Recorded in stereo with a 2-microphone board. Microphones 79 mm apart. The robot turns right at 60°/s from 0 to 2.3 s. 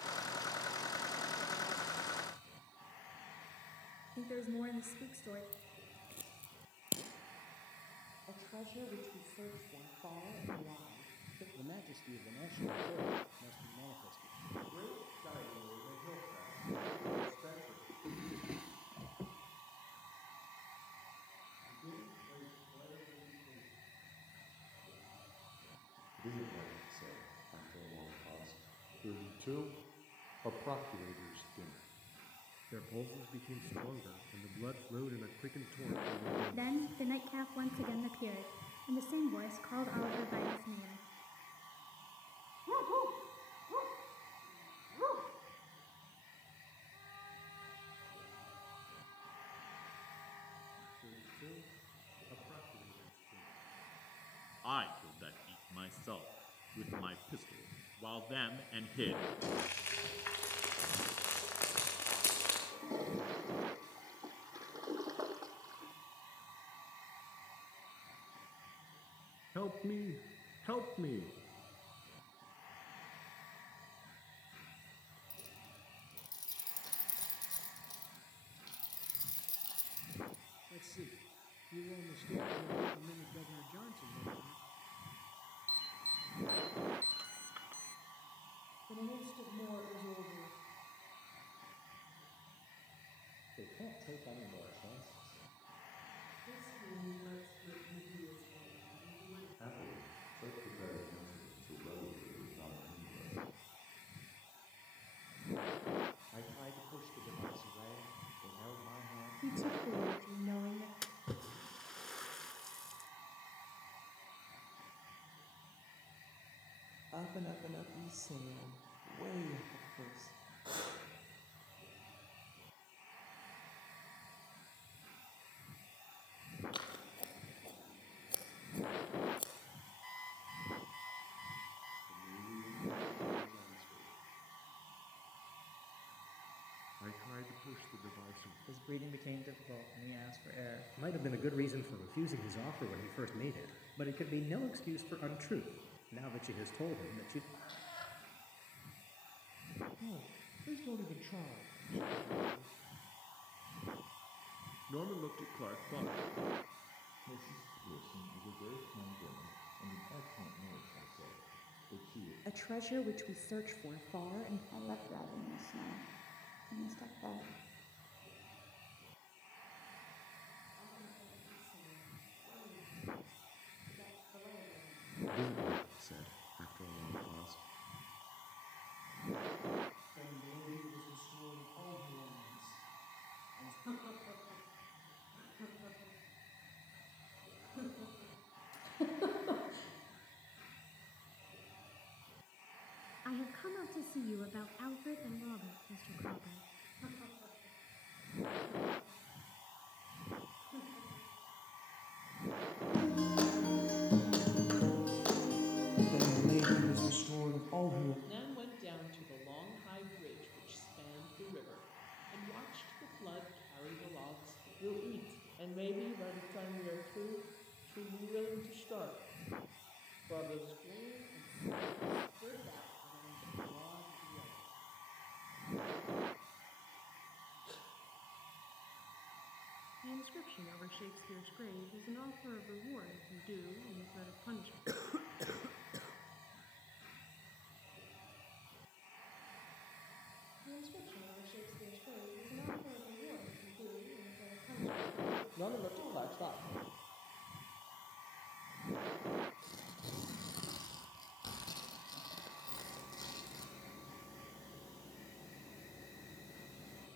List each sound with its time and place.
4.2 s a woman speaking: 30° left (ahead or behind), 2.5 m
5.5 s scissors: 25° right (ahead or behind), 2.5 m
8.3 s a woman speaking: 40° right (ahead or behind), 4 m
11.6 s a man speaking: 55° right (ahead or behind), 1.9 m
14.6 s a man speaking: 30° right (ahead or behind), 6.5 m
17.9 s a drawer: 10° right (ahead or behind), 1.0 m
21.7 s a man speaking: 55° left (ahead or behind), 10 m
26.2 s a man speaking: 75° right (ahead or behind), 5 m
29.0 s a man speaking: 20° right (ahead or behind), 2.5 m
32.7 s a man speaking: 25° right (ahead or behind), 1.2 m
36.5 s a woman speaking: 35° right (ahead or behind), 1.7 m
42.7 s a dog barking: 45° right (ahead or behind), 2.5 m
46.9 s a trumpet: 65° right (ahead or behind), 8 m
51.0 s a man speaking: 25° left (ahead or behind), 2 m
54.6 s a man speaking: 5° right (ahead or behind), 1.2 m
59.4 s frying: 25° left (ahead or behind), 3.5 m
62.7 s a toilet flushing: 45° right (ahead or behind), 1.5 m
69.5 s a man speaking: 25° left (ahead or behind), 1.1 m
75.3 s keys jangling: 50° left (ahead or behind), 3.5 m
80.7 s a man speaking: 5° right (ahead or behind), 1.7 m
85.7 s an alarm: 30° right (ahead or behind), 0.9 m
88.9 s a woman speaking: 65° left (ahead or behind), 4 m
93.6 s a man speaking: 55° left (ahead or behind), 2.5 m
96.5 s a woman speaking: 5° left (ahead or behind), 9 m
99.6 s a man speaking: 20° left (ahead or behind), 7.5 m
106.3 s a man speaking: 15° left (ahead or behind), 4 m
109.4 s a woman speaking: 35° right (ahead or behind), 2.5 m
111.0 s a splash: 5° left (ahead or behind), 0.8 m
117.1 s a woman speaking: 40° right (ahead or behind), 2.5 m
120.7 s breathing: 80° right, 5.5 m
126.7 s scissors: 70° left (ahead or behind), 2 m
130.0 s an alarm clock: centre (ahead or behind), 8 m
132.1 s a man speaking: 75° right (ahead or behind), 4.5 m
137.0 s a man speaking: 20° right (ahead or behind), 1.6 m
138.7 s a man speaking: 45° right (ahead or behind), 1.9 m
141.0 s a man speaking: 35° left (ahead or behind), 2 m
147.5 s a cat meowing: 70° left (ahead or behind), 3 m
150.0 s a man speaking: 15° left (ahead or behind), 2.5 m
154.9 s a man speaking: 5° left (ahead or behind), 1.1 m
157.3 s a man speaking: 65° left (ahead or behind), 3 m
162.4 s a woman speaking: 40° left (ahead or behind), 1.8 m
164.7 s a woman speaking: 35° left (ahead or behind), 4 m
170.8 s a woman speaking: 40° right (ahead or behind), 7 m
175.3 s a man speaking: centre (ahead or behind), 1.4 m
180.2 s a woman speaking: 70° left (ahead or behind), 9 m
183.8 s laughter: 20° right (ahead or behind), 7.5 m
188.7 s a giggle: 40° left (ahead or behind), 4 m
193.2 s a woman speaking: 15° left (ahead or behind), 1.1 m
197.0 s laughter: 15° right (ahead or behind), 6.5 m
202.9 s a guitar: 15° left (ahead or behind), 3 m
206.1 s a woman speaking: 25° left (ahead or behind), 3 m
208.3 s a woman speaking: 10° left (ahead or behind), 4 m
214.8 s a woman speaking: centre (ahead or behind), 3.5 m
220.8 s a woman speaking: 60° right (ahead or behind), 4.5 m
227.7 s a gasp: 5° left (ahead or behind), 2.5 m
230.0 s a woman speaking: 20° left (ahead or behind), 1.8 m
234.9 s a cough: 40° right (ahead or behind), 1.5 m
240.7 s a woman speaking: 75° right (ahead or behind), 6 m
245.6 s a man speaking: 50° left (ahead or behind), 2.5 m
249.6 s tearing paper: 55° left (ahead or behind), 2.5 m
252.7 s a hiss: 45° left (ahead or behind), 7 m